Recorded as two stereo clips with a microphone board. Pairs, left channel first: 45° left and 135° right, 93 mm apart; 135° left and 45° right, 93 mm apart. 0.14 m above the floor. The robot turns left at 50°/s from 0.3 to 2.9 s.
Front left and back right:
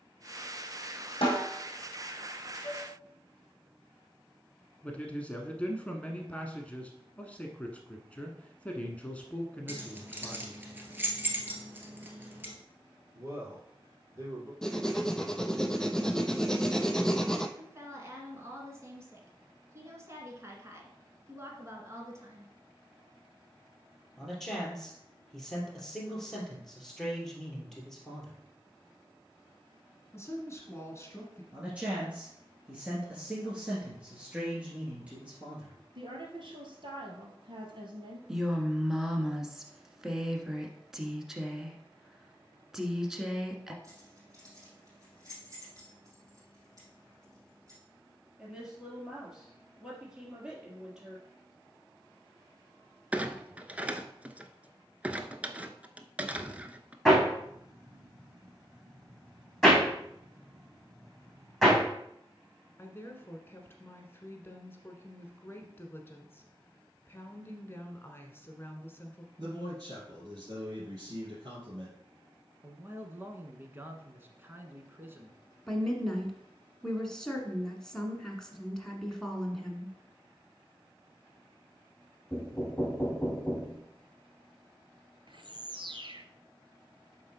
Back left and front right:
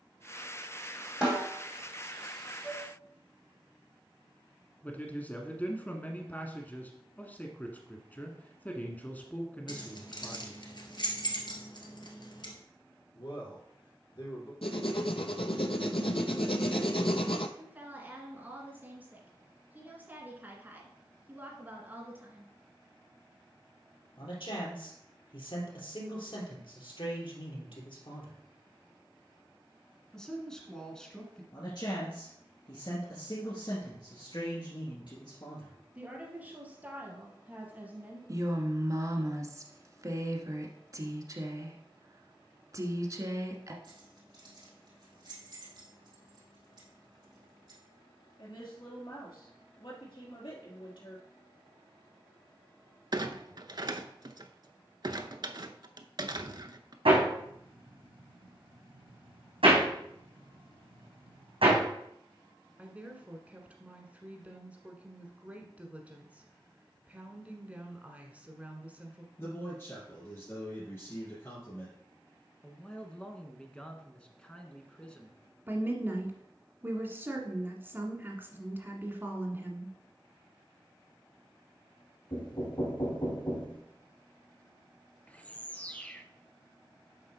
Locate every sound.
1.2 s a snare drum: 35° left, 4 m; by 1.4 s 20° left, 4 m
2.6 s a flute: 50° left, 0.9 m; by 2.9 s 40° left, 0.9 m
4.8 s a man speaking: 95° left, 1.2 m
9.7 s keys jangling: 160° left, 1.6 m
13.2 s a man speaking: 170° left, 3.5 m
14.6 s writing: 130° left, 0.7 m
17.6 s a woman speaking: 100° right, 1.9 m
24.2 s a man speaking: 130° left, 3 m
30.1 s a man speaking: 60° left, 1.7 m
31.5 s a man speaking: 150° left, 2 m
36.0 s a woman speaking: 115° right, 2.5 m
38.3 s a woman speaking: 55° right, 1.3 m
43.8 s keys jangling: 85° right, 4 m
48.4 s a woman speaking: 145° left, 3.5 m
53.1 s a clunk: 65° right, 0.6 m
57.0 s hammering: 45° right, 3.5 m
62.8 s a woman speaking: 10° left, 1.3 m
69.4 s a man speaking: 170° right, 2.5 m
72.6 s a man speaking: 160° right, 1.1 m
75.7 s a woman speaking: 30° right, 1.4 m
82.3 s knocking: 110° left, 2.5 m
85.3 s a bird: 150° right, 0.7 m